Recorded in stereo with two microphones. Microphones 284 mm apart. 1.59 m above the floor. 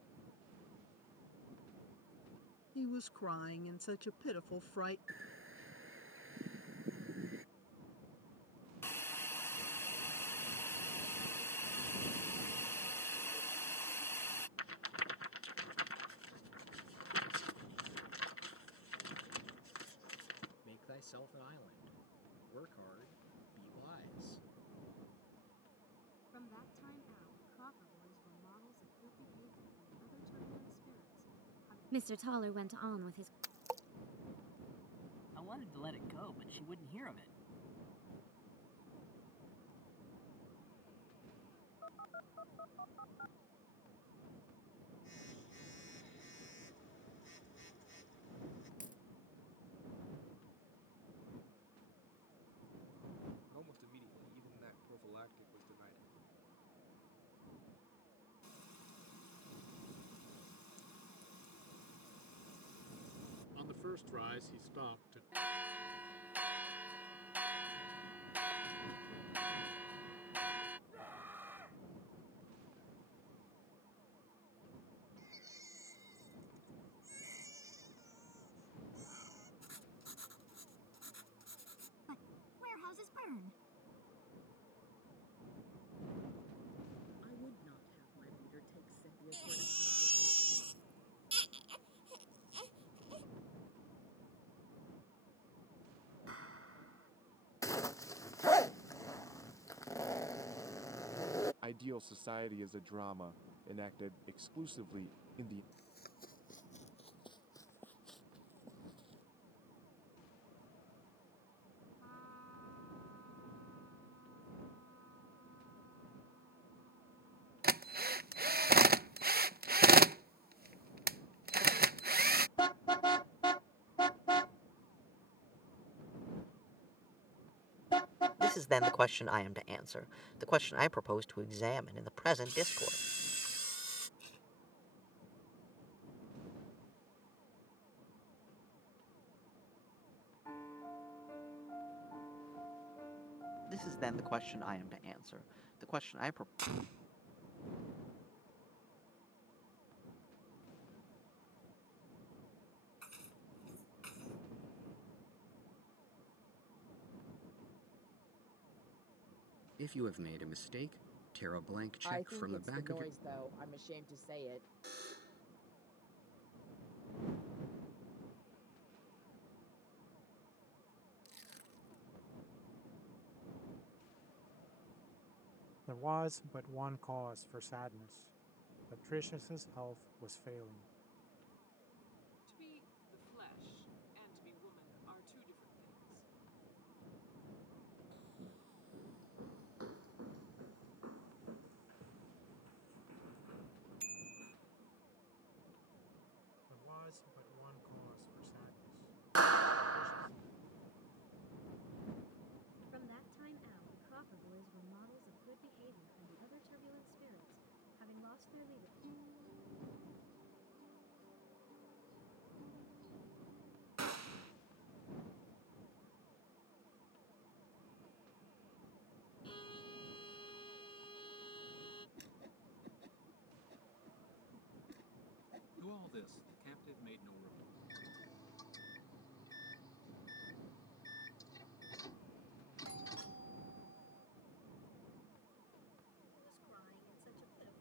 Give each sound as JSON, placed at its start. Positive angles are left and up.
{"t": 2.8, "sound": "a woman speaking", "side_deg": 60}
{"t": 5.1, "sound": "a bird", "side_deg": -45}
{"t": 8.8, "sound": "a hiss", "side_deg": 10}
{"t": 14.6, "sound": "a rattle", "side_deg": 50}
{"t": 20.6, "sound": "a man speaking", "side_deg": 55}
{"t": 26.3, "sound": "a woman speaking", "side_deg": 10}
{"t": 31.9, "sound": "a woman speaking", "side_deg": -55}
{"t": 33.4, "sound": "a splash", "side_deg": -10}
{"t": 35.4, "sound": "a man speaking", "side_deg": 5}
{"t": 41.8, "sound": "a phone buzzing", "side_deg": 40}
{"t": 48.8, "sound": "a dropped coin", "side_deg": 25}
{"t": 53.5, "sound": "a man speaking", "side_deg": -75}
{"t": 58.4, "sound": "frying", "side_deg": 75}
{"t": 63.5, "sound": "a man speaking", "side_deg": -50}
{"t": 65.3, "sound": "a bell", "side_deg": -5}
{"t": 70.9, "sound": "a scream", "side_deg": -5}
{"t": 75.2, "sound": "a baby crying", "side_deg": -10}
{"t": 79.6, "sound": "writing", "side_deg": 65}
{"t": 82.1, "sound": "a woman speaking", "side_deg": -75}
{"t": 87.2, "sound": "a woman speaking", "side_deg": 40}
{"t": 89.3, "sound": "a baby crying", "side_deg": -20}
{"t": 96.3, "sound": "a clap", "side_deg": -55}
{"t": 97.6, "sound": "a zipper", "side_deg": 10}
{"t": 101.6, "sound": "a man speaking", "side_deg": -20}
{"t": 105.7, "sound": "running footsteps", "side_deg": 35}
{"t": 112.0, "sound": "a trumpet", "side_deg": -60}
{"t": 117.6, "sound": "a drill", "side_deg": -35}
{"t": 122.6, "sound": "a car horn", "side_deg": 15}
{"t": 128.4, "sound": "a man speaking", "side_deg": 0}
{"t": 132.4, "sound": "a camera shutter", "side_deg": -75}
{"t": 134.2, "sound": "tape being pulled", "side_deg": -70}
{"t": 140.4, "sound": "a piano", "side_deg": 10}
{"t": 143.7, "sound": "a man speaking", "side_deg": 5}
{"t": 146.6, "sound": "a gunshot", "side_deg": -75}
{"t": 153.0, "sound": "keys jangling", "side_deg": 70}
{"t": 159.8, "sound": "a man speaking", "side_deg": -50}
{"t": 162.0, "sound": "a woman speaking", "side_deg": -15}
{"t": 164.8, "sound": "a buzzer", "side_deg": -35}
{"t": 171.2, "sound": "crushing", "side_deg": -35}
{"t": 175.9, "sound": "a man speaking", "side_deg": -10}
{"t": 182.5, "sound": "a woman speaking", "side_deg": 85}
{"t": 188.1, "sound": "footsteps", "side_deg": -40}
{"t": 194.0, "sound": "a bicycle bell", "side_deg": -80}
{"t": 196.7, "sound": "a man speaking", "side_deg": -65}
{"t": 199.3, "sound": "a clap", "side_deg": -55}
{"t": 202.9, "sound": "a woman speaking", "side_deg": -55}
{"t": 209.0, "sound": "a guitar", "side_deg": -30}
{"t": 214.0, "sound": "a gunshot", "side_deg": -65}
{"t": 219.4, "sound": "a violin", "side_deg": 15}
{"t": 222.2, "sound": "a whoosh", "side_deg": -35}
{"t": 225.8, "sound": "a man speaking", "side_deg": 85}
{"t": 227.7, "sound": "a microwave", "side_deg": 10}
{"t": 232.8, "sound": "a doorbell", "side_deg": 65}
{"t": 236.3, "sound": "a woman speaking", "side_deg": 55}